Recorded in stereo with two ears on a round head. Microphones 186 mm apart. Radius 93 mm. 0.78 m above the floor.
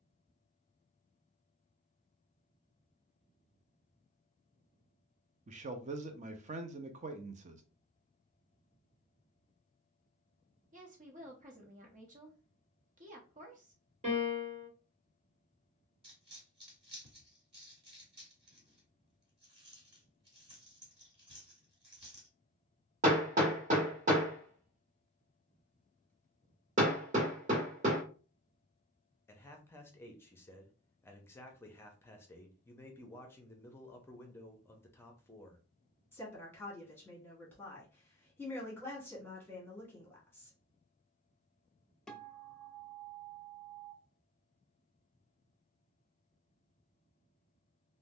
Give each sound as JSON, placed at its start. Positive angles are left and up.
{"t": 5.5, "sound": "a man speaking", "side_deg": -35, "distance_m": 0.5}
{"t": 10.7, "sound": "a woman speaking", "side_deg": -40, "distance_m": 0.9}
{"t": 14.0, "sound": "a piano", "side_deg": -30, "distance_m": 1.3}
{"t": 16.0, "sound": "a dropped coin", "side_deg": -30, "distance_m": 1.9}
{"t": 23.0, "sound": "hammering", "side_deg": -35, "distance_m": 1.3}
{"t": 29.3, "sound": "a man speaking", "side_deg": 10, "distance_m": 0.6}
{"t": 36.1, "sound": "a woman speaking", "side_deg": 10, "distance_m": 1.3}
{"t": 42.1, "sound": "a guitar", "side_deg": 5, "distance_m": 0.5}